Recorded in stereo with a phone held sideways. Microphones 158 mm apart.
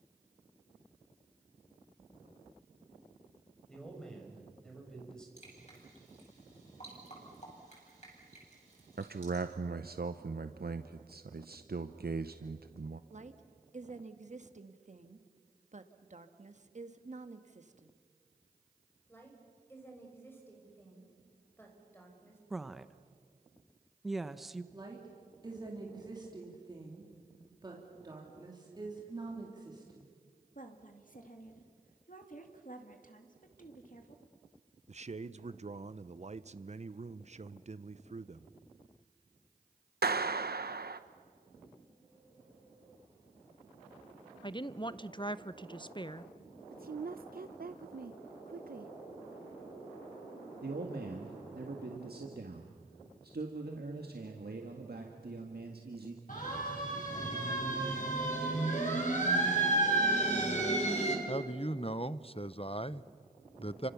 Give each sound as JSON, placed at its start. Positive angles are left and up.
{"t": 3.7, "sound": "a man speaking", "side_deg": 5, "distance_m": 7.0}
{"t": 5.4, "sound": "dripping", "side_deg": 45, "distance_m": 7.5}
{"t": 9.0, "sound": "a man speaking", "side_deg": -75, "distance_m": 0.7}
{"t": 13.1, "sound": "a woman speaking", "side_deg": -50, "distance_m": 1.5}
{"t": 19.1, "sound": "a woman speaking", "side_deg": 15, "distance_m": 6.5}
{"t": 22.5, "sound": "a woman speaking", "side_deg": 0, "distance_m": 0.8}
{"t": 24.7, "sound": "a woman speaking", "side_deg": -25, "distance_m": 3.5}
{"t": 30.6, "sound": "a woman speaking", "side_deg": 55, "distance_m": 2.0}
{"t": 34.9, "sound": "a man speaking", "side_deg": -45, "distance_m": 0.7}
{"t": 40.0, "sound": "a clap", "side_deg": -80, "distance_m": 1.0}
{"t": 44.4, "sound": "a woman speaking", "side_deg": 30, "distance_m": 0.6}
{"t": 46.7, "sound": "a woman speaking", "side_deg": -70, "distance_m": 0.6}
{"t": 50.6, "sound": "a man speaking", "side_deg": -85, "distance_m": 1.9}
{"t": 56.3, "sound": "a siren", "side_deg": 55, "distance_m": 8.0}
{"t": 61.3, "sound": "a man speaking", "side_deg": 35, "distance_m": 0.6}